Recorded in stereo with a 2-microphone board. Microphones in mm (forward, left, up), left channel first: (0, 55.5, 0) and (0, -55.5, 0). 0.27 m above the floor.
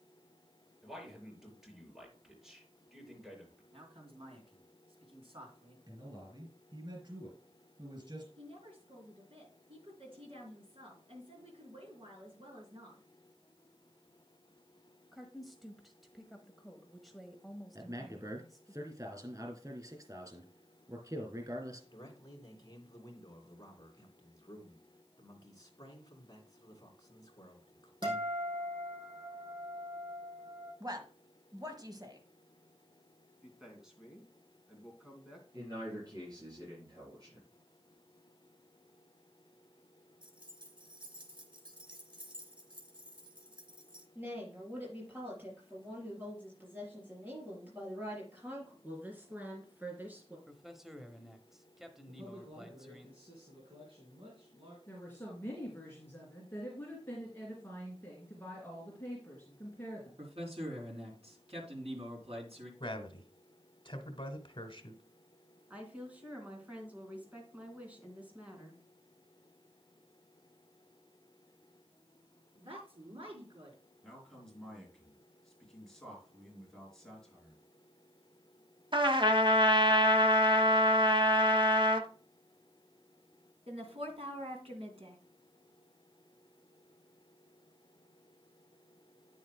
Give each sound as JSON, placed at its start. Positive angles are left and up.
{"t": 0.8, "sound": "a man speaking", "side_deg": -5, "distance_m": 5.0}
{"t": 3.7, "sound": "a man speaking", "side_deg": -55, "distance_m": 3.0}
{"t": 5.9, "sound": "a man speaking", "side_deg": -45, "distance_m": 4.0}
{"t": 8.4, "sound": "a woman speaking", "side_deg": -55, "distance_m": 4.0}
{"t": 15.1, "sound": "a woman speaking", "side_deg": 0, "distance_m": 1.1}
{"t": 17.8, "sound": "a man speaking", "side_deg": -35, "distance_m": 3.0}
{"t": 21.9, "sound": "a man speaking", "side_deg": 35, "distance_m": 2.5}
{"t": 28.0, "sound": "a guitar", "side_deg": -45, "distance_m": 4.0}
{"t": 30.8, "sound": "a woman speaking", "side_deg": -35, "distance_m": 1.4}
{"t": 33.4, "sound": "a man speaking", "side_deg": -5, "distance_m": 3.0}
{"t": 35.5, "sound": "a man speaking", "side_deg": -35, "distance_m": 5.5}
{"t": 40.2, "sound": "keys jangling", "side_deg": -45, "distance_m": 2.5}
{"t": 44.1, "sound": "a woman speaking", "side_deg": -20, "distance_m": 6.0}
{"t": 48.8, "sound": "a woman speaking", "side_deg": -15, "distance_m": 3.0}
{"t": 50.5, "sound": "a man speaking", "side_deg": -5, "distance_m": 1.0}
{"t": 52.1, "sound": "a man speaking", "side_deg": -50, "distance_m": 3.0}
{"t": 54.9, "sound": "a woman speaking", "side_deg": 20, "distance_m": 3.0}
{"t": 60.2, "sound": "a man speaking", "side_deg": -65, "distance_m": 3.5}
{"t": 62.8, "sound": "a man speaking", "side_deg": 45, "distance_m": 1.4}
{"t": 65.7, "sound": "a woman speaking", "side_deg": -15, "distance_m": 3.5}
{"t": 72.5, "sound": "a woman speaking", "side_deg": -60, "distance_m": 4.0}
{"t": 74.0, "sound": "a man speaking", "side_deg": 5, "distance_m": 4.5}
{"t": 78.9, "sound": "a trumpet", "side_deg": -50, "distance_m": 1.0}
{"t": 83.7, "sound": "a woman speaking", "side_deg": -60, "distance_m": 2.5}